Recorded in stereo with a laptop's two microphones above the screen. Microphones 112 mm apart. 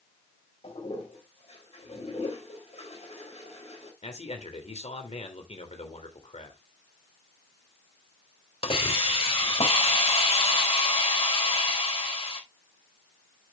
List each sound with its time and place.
0.6 s a toilet flushing: 70° left (ahead or behind), 3 m
4.0 s a man speaking: 75° left (ahead or behind), 2.5 m
8.6 s a hiss: 60° left (ahead or behind), 3 m